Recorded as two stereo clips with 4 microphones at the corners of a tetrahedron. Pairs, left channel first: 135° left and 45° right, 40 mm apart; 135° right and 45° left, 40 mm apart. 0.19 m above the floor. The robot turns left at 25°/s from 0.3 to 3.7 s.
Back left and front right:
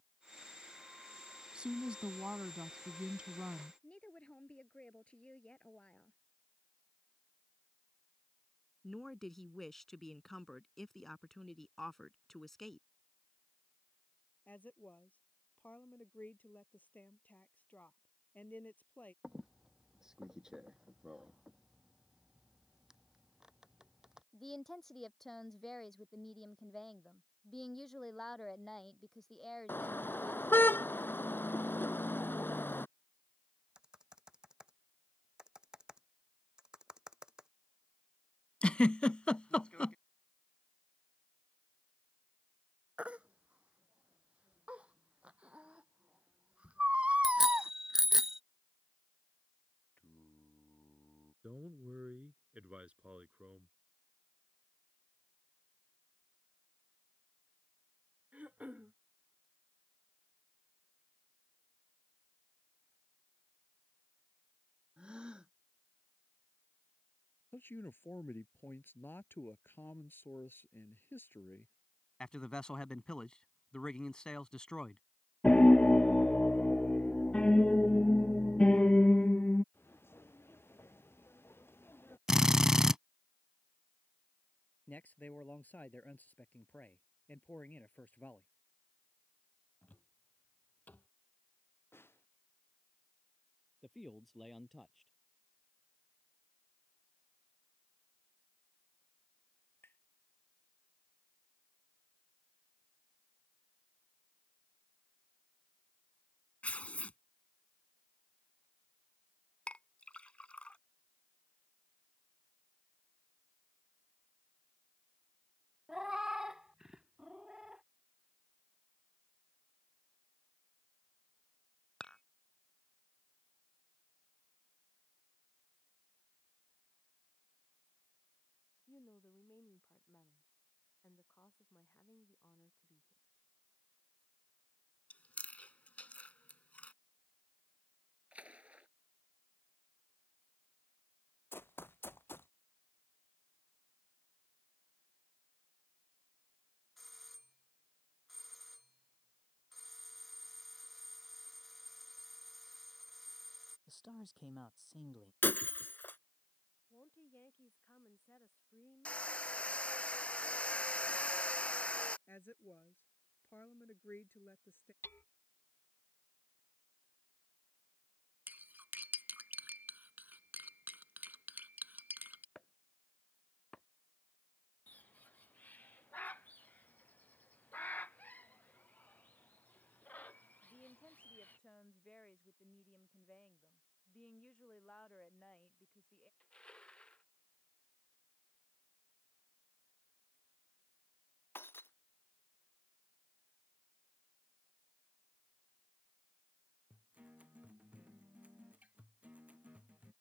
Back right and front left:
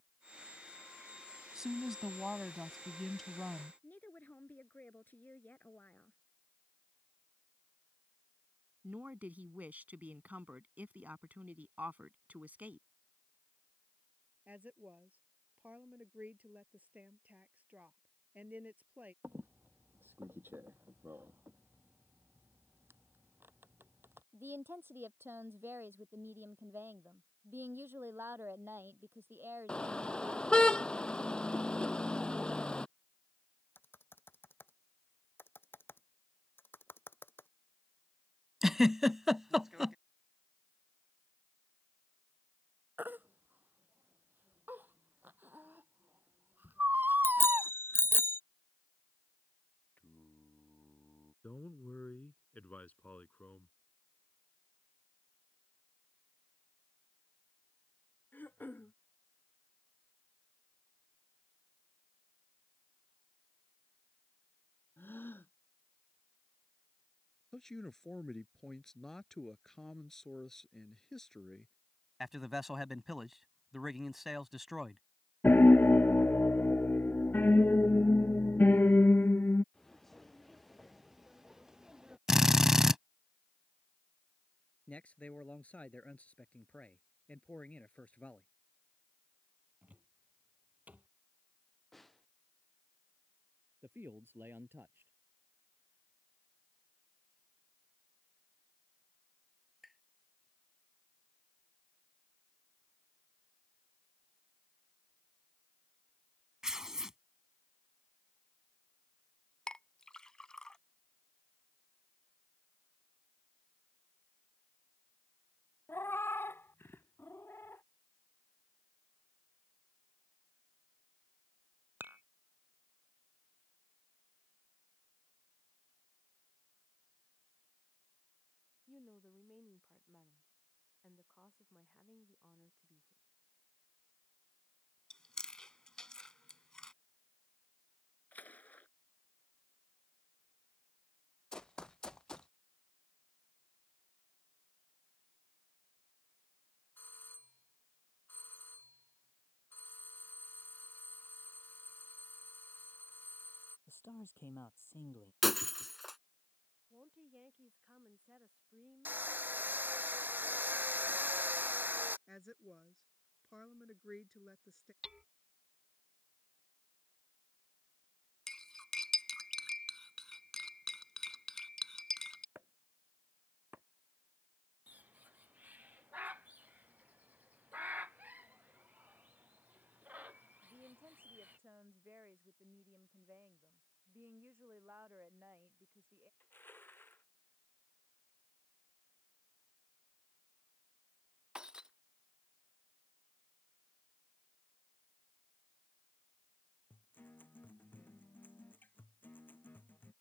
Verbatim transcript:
Soon as the water doth begin to run. Neither would home be agreeable to you yet awhile. Nor did he wish to be encumbered if the opportunity offered to escape. As it was, Parliament agreed to let the stamp tax drop, and in its place... Squeaky chair, rolling. The intensity of tones varies with the medium conveying them, being usually louder at night because the air is... Don't worry, advised Polychrome. Such uniformity points not to a common source in history. After the vessel had been pillaged, the rigging and sails destroyed. Next, they were alongside their unsuspecting prey, and pouring in a first volley. The fields lay untouched. You know the remaining part, madam, and the cause of my having the honor to be here. The stars came out singly. Won't the Yankees come and set us free? As it was, Parliament agreed to let the state... The intensity of tones varies with the medium conveying them, being usually louder at night because the air...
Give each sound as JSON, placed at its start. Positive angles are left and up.
{"t": 1.6, "sound": "a woman speaking", "azimuth_deg": -15}
{"t": 3.8, "sound": "a woman speaking", "azimuth_deg": -170}
{"t": 8.8, "sound": "a woman speaking", "azimuth_deg": 55}
{"t": 14.5, "sound": "a woman speaking", "azimuth_deg": 90}
{"t": 19.2, "sound": "a squeak", "azimuth_deg": 30}
{"t": 24.3, "sound": "a woman speaking", "azimuth_deg": 55}
{"t": 29.7, "sound": "a car horn", "azimuth_deg": 160}
{"t": 33.8, "sound": "typing on a keyboard", "azimuth_deg": -115}
{"t": 38.6, "sound": "a giggle", "azimuth_deg": 120}
{"t": 43.0, "sound": "a baby crying", "azimuth_deg": 10}
{"t": 47.2, "sound": "a bicycle bell", "azimuth_deg": -125}
{"t": 50.0, "sound": "singing", "azimuth_deg": 180}
{"t": 51.4, "sound": "a man speaking", "azimuth_deg": -95}
{"t": 58.3, "sound": "throat clearing", "azimuth_deg": -100}
{"t": 65.0, "sound": "a gasp", "azimuth_deg": -110}
{"t": 67.5, "sound": "a man speaking", "azimuth_deg": 150}
{"t": 72.2, "sound": "a man speaking", "azimuth_deg": 120}
{"t": 75.4, "sound": "a piano", "azimuth_deg": -165}
{"t": 79.7, "sound": "footsteps", "azimuth_deg": 145}
{"t": 82.3, "sound": "a drill", "azimuth_deg": -5}
{"t": 84.9, "sound": "a man speaking", "azimuth_deg": 175}
{"t": 89.8, "sound": "a cupboard door", "azimuth_deg": 90}
{"t": 91.9, "sound": "a snare drum", "azimuth_deg": 140}
{"t": 93.8, "sound": "a man speaking", "azimuth_deg": 50}
{"t": 99.8, "sound": "tapping", "azimuth_deg": 130}
{"t": 106.6, "sound": "tearing paper", "azimuth_deg": 110}
{"t": 109.7, "sound": "a clink", "azimuth_deg": 165}
{"t": 115.9, "sound": "a cat meowing", "azimuth_deg": -120}
{"t": 122.0, "sound": "dishes clattering", "azimuth_deg": 65}
{"t": 128.9, "sound": "a woman speaking", "azimuth_deg": 140}
{"t": 135.1, "sound": "chewing", "azimuth_deg": 160}
{"t": 138.3, "sound": "a splash", "azimuth_deg": -95}
{"t": 141.5, "sound": "running footsteps", "azimuth_deg": 155}
{"t": 147.0, "sound": "a doorbell", "azimuth_deg": -140}
{"t": 153.9, "sound": "a man speaking", "azimuth_deg": -135}
{"t": 155.4, "sound": "breaking glass", "azimuth_deg": 135}
{"t": 156.9, "sound": "a woman speaking", "azimuth_deg": 105}
{"t": 159.1, "sound": "hammering", "azimuth_deg": 80}
{"t": 162.3, "sound": "a woman speaking", "azimuth_deg": 145}
{"t": 165.0, "sound": "hammering", "azimuth_deg": 120}
{"t": 168.5, "sound": "cutlery clinking", "azimuth_deg": -60}
{"t": 172.6, "sound": "chopping", "azimuth_deg": 65}
{"t": 174.9, "sound": "a bird", "azimuth_deg": 90}
{"t": 180.6, "sound": "a woman speaking", "azimuth_deg": 70}
{"t": 186.4, "sound": "crushing", "azimuth_deg": -165}
{"t": 191.6, "sound": "breaking glass", "azimuth_deg": 115}
{"t": 196.9, "sound": "a guitar", "azimuth_deg": -100}